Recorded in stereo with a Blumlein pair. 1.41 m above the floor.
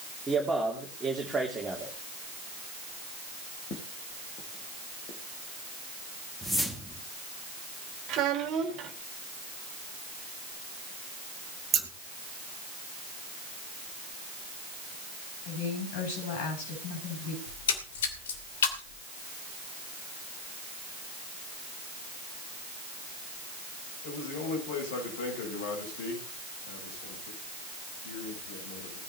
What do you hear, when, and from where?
0.3 s a man speaking: 5° right, 3.5 m
3.7 s footsteps: 35° left, 4.5 m
6.4 s a whoosh: 5° left, 1.9 m
8.1 s a child speaking: 35° right, 2.5 m
11.7 s scissors: 15° right, 2.5 m
15.4 s a woman speaking: 50° left, 9 m
17.5 s a splash: 60° left, 2.5 m
24.0 s a man speaking: 55° left, 8.5 m